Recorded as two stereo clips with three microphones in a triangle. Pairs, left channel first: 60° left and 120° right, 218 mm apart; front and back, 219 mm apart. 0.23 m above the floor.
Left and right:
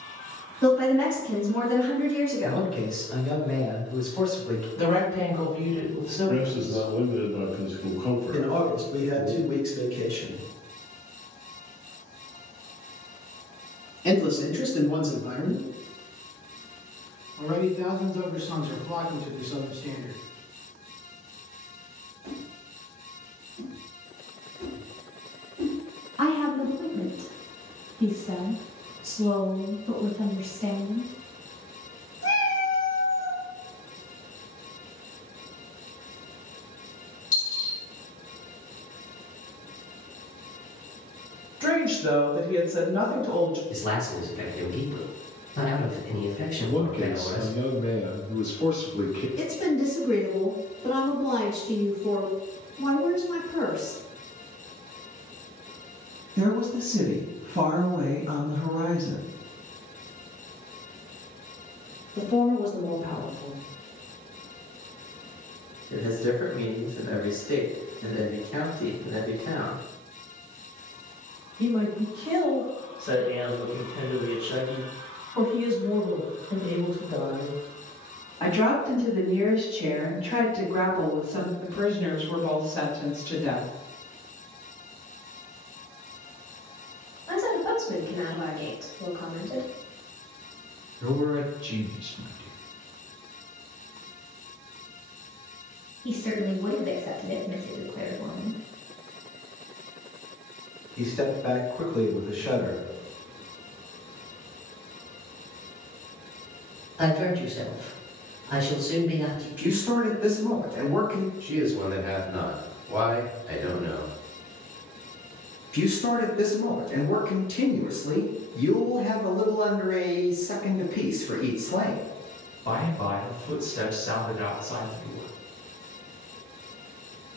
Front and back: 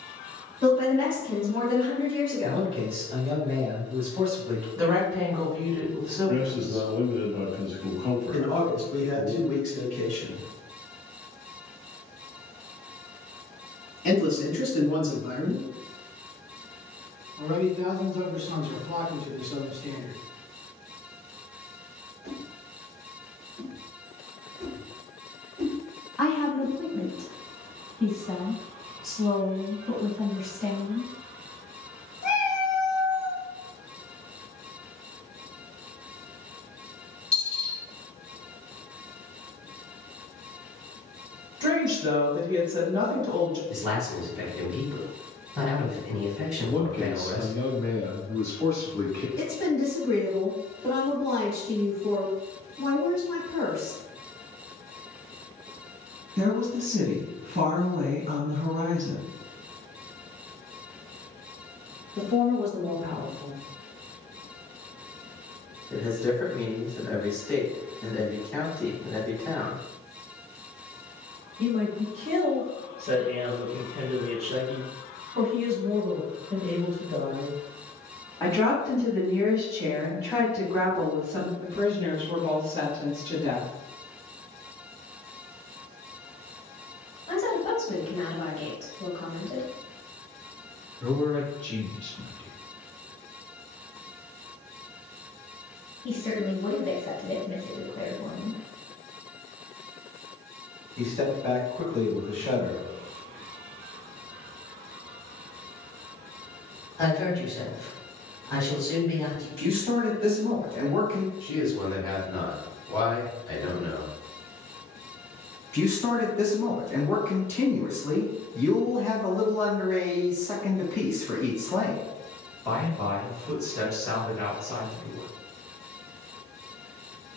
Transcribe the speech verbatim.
built by the Mexicans more than a hundred years In ago. one case, a young man who was forcibly The rectangle viewed it with Rest is not limited by physical comfort. In August, we had two weeks vacation. Endless interest in one's environment. Already, thousands of our sons are flocking to the Southern Standard. I have an appointment, he said, slowly but with understanding. Strange, though, that he had said nothing to old... This last was affecting deeply. Not out of any affection. In one case, a young man who was forcibly kicked. It's been disagreeable, but I'm obliged to you for... Why, where's my purse? There was the city, far away on the horizon. The former was the more powerful. It has different meanings in every state, in every county, in every town. He might be killed, said Anne, looking tenderly at Shaggy, for he is mortal and able to die. I dropped into the nearest chair and tried to grapple with some of the prisoners who were both sentenced to death. I saw a busman come out of our gate, Will commented. You're a genius, my dear. He certainly would have accepted it, Missus declared for him. He stepped back quickly with a shudder. Divert yourself. I shall soon be at you. You started this moment and working. She is one that hath not. Why, I don't know. If you start at this moment and work continuously, you'll have a little under a second apiece for each slave. By and by, footsteps sounded outside the door.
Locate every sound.
0.6 s a woman speaking: 15° right, 1.7 m
2.4 s a man speaking: 145° left, 1.1 m
4.8 s a woman speaking: 105° left, 1.9 m
6.3 s a man speaking: 95° left, 1.1 m
8.3 s a man speaking: 85° left, 1.9 m
14.0 s a man speaking: 90° left, 1.5 m
17.4 s a man speaking: 165° left, 1.4 m
22.2 s a whoosh: 160° right, 1.2 m
26.2 s a woman speaking: 90° right, 1.2 m
32.2 s a cat meowing: 55° left, 1.5 m
37.3 s a dropped coin: 85° left, 1.2 m
41.6 s a woman speaking: 140° right, 1.2 m
43.7 s a man speaking: 95° left, 2.0 m
46.6 s a man speaking: 65° left, 1.6 m
49.4 s a woman speaking: 60° left, 1.5 m
56.4 s a woman speaking: 155° right, 1.4 m
62.2 s a woman speaking: 35° left, 1.5 m
65.9 s a man speaking: 75° left, 1.6 m
71.6 s a man speaking: 155° left, 1.3 m
78.4 s a woman speaking: 50° left, 1.5 m
81.6 s a woman speaking: 125° left, 1.7 m
87.3 s a woman speaking: straight ahead, 1.2 m
91.0 s a man speaking: 75° left, 1.3 m
96.0 s a woman speaking: 30° right, 1.5 m
101.0 s a man speaking: 155° left, 1.1 m
107.0 s a man speaking: 35° right, 1.3 m
109.6 s a man speaking: 170° left, 1.0 m
111.4 s a man speaking: 50° right, 1.1 m
115.7 s a man speaking: 75° left, 1.8 m
122.7 s a man speaking: 65° left, 2.0 m